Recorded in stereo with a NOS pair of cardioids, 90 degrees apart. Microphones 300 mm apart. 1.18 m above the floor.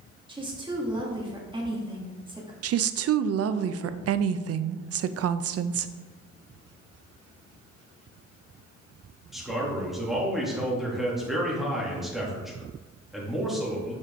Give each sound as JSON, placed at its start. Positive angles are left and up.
{"t": 0.3, "sound": "a woman speaking", "azimuth_deg": -15, "distance_m": 1.9}
{"t": 2.6, "sound": "a woman speaking", "azimuth_deg": -50, "distance_m": 0.6}
{"t": 9.3, "sound": "a man speaking", "azimuth_deg": 0, "distance_m": 2.5}